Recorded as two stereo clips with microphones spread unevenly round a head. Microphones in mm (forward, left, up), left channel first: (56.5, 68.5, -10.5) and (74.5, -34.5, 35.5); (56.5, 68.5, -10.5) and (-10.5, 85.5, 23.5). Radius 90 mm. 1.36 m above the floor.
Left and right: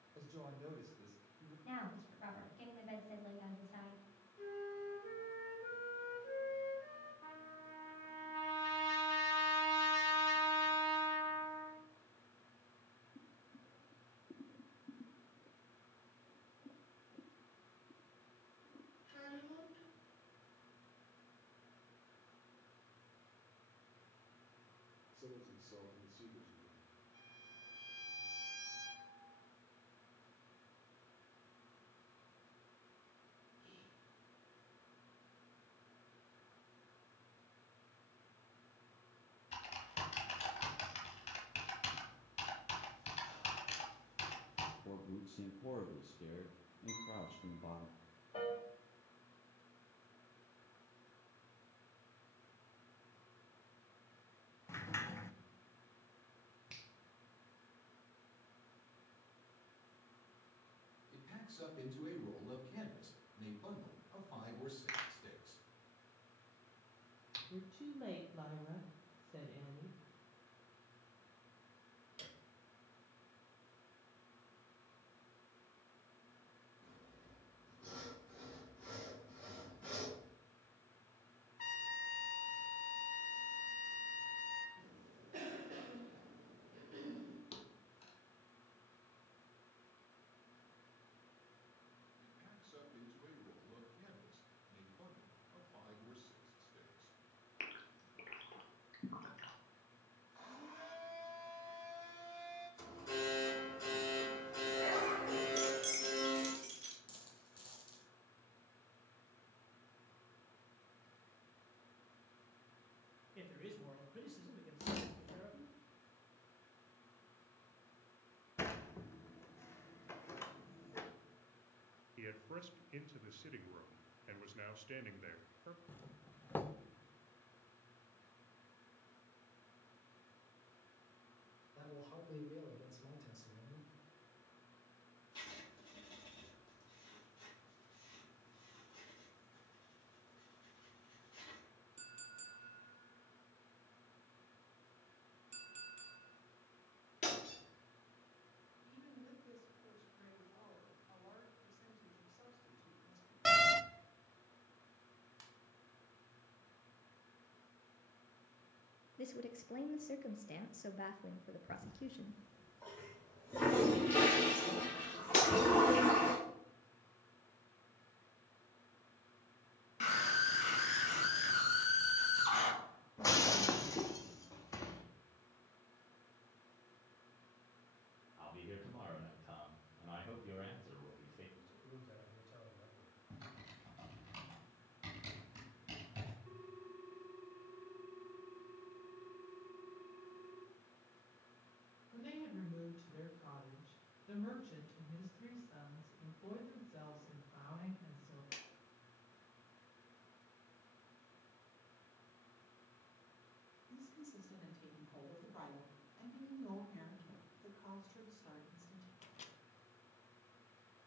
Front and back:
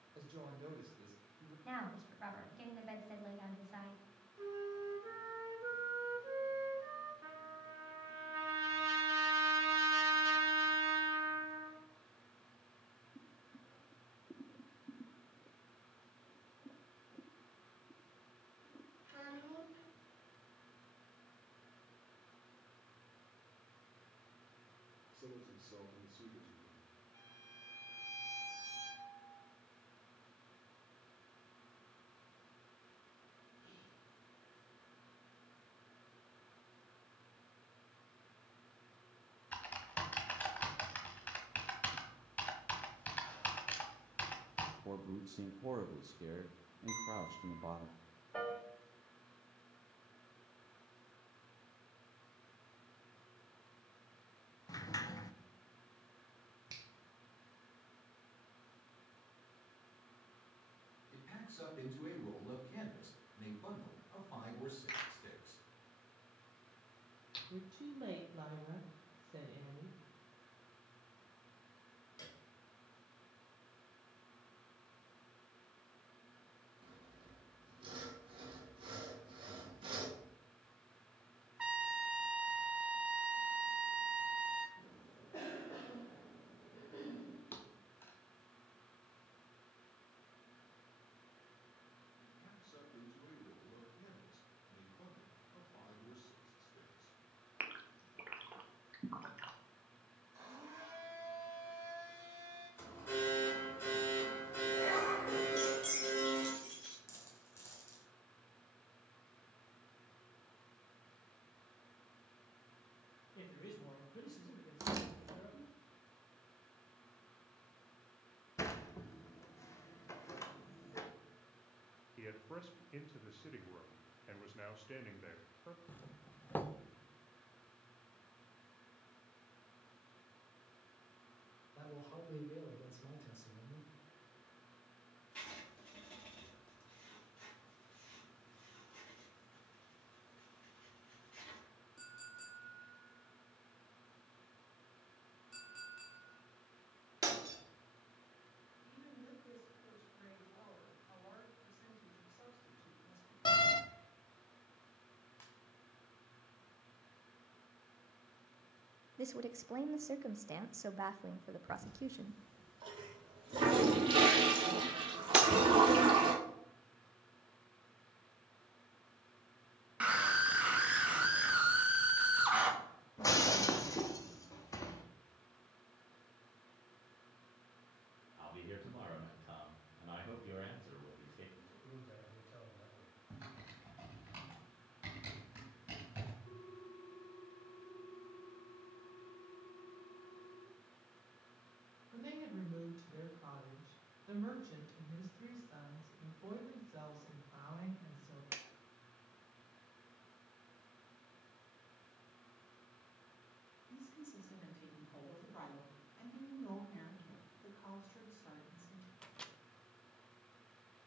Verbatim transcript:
As John noticed this, he would... Now, whispered Robert, getting the bedstead leg out of his side. Someone's insulting the secrets with him. Poor Boots seemed horribly scared and crouched in the bottom. It packs up into a roll of canvas and a bundle of five or six sticks. You're too late, Lyra, said Annie. Up into a roll of canvas and a bundle of five or six sticks. If there is moral criticism against physical therapy, he had frisked into the sitting room and was now standing there, perfect. That will hardly avail against my testimony. Even with this coarse-grained flour, a large percentage of substitute must be used. This would explain the circumstance so baffling for the prosecution. I'll be here tomorrow night, Tom, and I hope your answer will be faithful. We took rooms at a hotel in Lakewood. When they had removed to their cottage, the merchant and his three sons employed themselves in plowing and sowing. These consisted in taking hold of the bridle and giving no apparent hint that caused her to start instinctively.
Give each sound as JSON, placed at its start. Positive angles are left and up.
{"t": 0.1, "sound": "a woman speaking", "azimuth_deg": -155, "distance_m": 1.3}
{"t": 1.6, "sound": "a woman speaking", "azimuth_deg": 85, "distance_m": 3.5}
{"t": 4.4, "sound": "a flute", "azimuth_deg": 140, "distance_m": 2.5}
{"t": 7.2, "sound": "a trumpet", "azimuth_deg": 180, "distance_m": 1.5}
{"t": 13.2, "sound": "boiling", "azimuth_deg": 50, "distance_m": 0.7}
{"t": 19.1, "sound": "a child speaking", "azimuth_deg": 115, "distance_m": 2.5}
{"t": 25.1, "sound": "a man speaking", "azimuth_deg": -155, "distance_m": 2.5}
{"t": 27.1, "sound": "a violin", "azimuth_deg": 40, "distance_m": 4.5}
{"t": 33.6, "sound": "whispering", "azimuth_deg": 5, "distance_m": 1.4}
{"t": 39.5, "sound": "typing on a keyboard", "azimuth_deg": 70, "distance_m": 1.6}
{"t": 44.9, "sound": "a man speaking", "azimuth_deg": 120, "distance_m": 0.6}
{"t": 46.9, "sound": "a clink", "azimuth_deg": 120, "distance_m": 4.0}
{"t": 48.3, "sound": "a piano", "azimuth_deg": 65, "distance_m": 2.0}
{"t": 54.7, "sound": "a sliding door", "azimuth_deg": 30, "distance_m": 0.6}
{"t": 56.7, "sound": "a finger snap", "azimuth_deg": -160, "distance_m": 0.8}
{"t": 61.1, "sound": "a man speaking", "azimuth_deg": 50, "distance_m": 4.0}
{"t": 64.9, "sound": "a pop", "azimuth_deg": -25, "distance_m": 2.5}
{"t": 67.5, "sound": "a woman speaking", "azimuth_deg": -160, "distance_m": 0.9}
{"t": 72.2, "sound": "a piano", "azimuth_deg": -40, "distance_m": 1.2}
{"t": 76.8, "sound": "sawing", "azimuth_deg": 175, "distance_m": 1.8}
{"t": 81.6, "sound": "a trumpet", "azimuth_deg": 95, "distance_m": 0.9}
{"t": 84.8, "sound": "a cough", "azimuth_deg": -80, "distance_m": 1.6}
{"t": 87.5, "sound": "a thud", "azimuth_deg": 60, "distance_m": 1.1}
{"t": 92.2, "sound": "a man speaking", "azimuth_deg": 5, "distance_m": 3.0}
{"t": 97.6, "sound": "a gasp", "azimuth_deg": 145, "distance_m": 1.2}
{"t": 100.3, "sound": "a blender", "azimuth_deg": -165, "distance_m": 2.5}
{"t": 102.8, "sound": "an alarm", "azimuth_deg": 45, "distance_m": 4.5}
{"t": 105.6, "sound": "keys jangling", "azimuth_deg": -110, "distance_m": 1.4}
{"t": 107.1, "sound": "a dropped coin", "azimuth_deg": 50, "distance_m": 2.5}
{"t": 113.3, "sound": "a man speaking", "azimuth_deg": 10, "distance_m": 1.9}
{"t": 114.8, "sound": "tearing paper", "azimuth_deg": 125, "distance_m": 1.4}
{"t": 118.6, "sound": "a sliding door", "azimuth_deg": 35, "distance_m": 0.9}
{"t": 122.2, "sound": "a man speaking", "azimuth_deg": -90, "distance_m": 0.6}
{"t": 125.9, "sound": "a doorbell", "azimuth_deg": 35, "distance_m": 0.6}
{"t": 131.8, "sound": "a man speaking", "azimuth_deg": 40, "distance_m": 4.5}
{"t": 135.3, "sound": "writing", "azimuth_deg": 55, "distance_m": 3.5}
{"t": 142.0, "sound": "a clink", "azimuth_deg": -110, "distance_m": 1.4}
{"t": 147.2, "sound": "breaking glass", "azimuth_deg": 135, "distance_m": 3.0}
{"t": 148.8, "sound": "a woman speaking", "azimuth_deg": 40, "distance_m": 4.5}
{"t": 153.4, "sound": "a door slam", "azimuth_deg": 5, "distance_m": 0.6}
{"t": 155.4, "sound": "a ringtone", "azimuth_deg": -100, "distance_m": 1.1}
{"t": 159.2, "sound": "a woman speaking", "azimuth_deg": 145, "distance_m": 0.5}
{"t": 161.7, "sound": "a toilet flushing", "azimuth_deg": 175, "distance_m": 1.1}
{"t": 165.3, "sound": "breaking glass", "azimuth_deg": 135, "distance_m": 1.3}
{"t": 170.0, "sound": "a scream", "azimuth_deg": 95, "distance_m": 2.0}
{"t": 173.2, "sound": "breaking glass", "azimuth_deg": 20, "distance_m": 0.8}
{"t": 178.4, "sound": "a man speaking", "azimuth_deg": -165, "distance_m": 1.2}
{"t": 181.6, "sound": "a man speaking", "azimuth_deg": 40, "distance_m": 4.5}
{"t": 183.3, "sound": "typing on a keyboard", "azimuth_deg": -135, "distance_m": 2.5}
{"t": 186.5, "sound": "a ringtone", "azimuth_deg": -25, "distance_m": 0.9}
{"t": 192.1, "sound": "a woman speaking", "azimuth_deg": 135, "distance_m": 2.0}
{"t": 198.5, "sound": "a clap", "azimuth_deg": 125, "distance_m": 1.1}
{"t": 203.9, "sound": "a woman speaking", "azimuth_deg": 40, "distance_m": 3.5}
{"t": 209.2, "sound": "a microwave", "azimuth_deg": 75, "distance_m": 0.8}